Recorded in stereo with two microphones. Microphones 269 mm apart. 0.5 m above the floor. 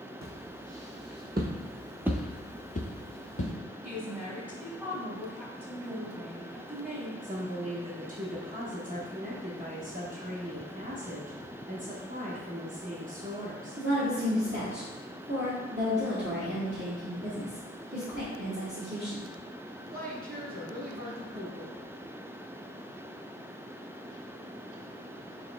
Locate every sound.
0.2 s footsteps: 55° right (ahead or behind), 1.2 m; by 3.5 s 55° left (ahead or behind), 0.8 m
3.8 s a woman speaking: 5° right (ahead or behind), 0.9 m
7.2 s a woman speaking: 30° right (ahead or behind), 0.7 m
13.8 s a woman speaking: 45° right (ahead or behind), 1.0 m
19.9 s a woman speaking: 35° right (ahead or behind), 0.8 m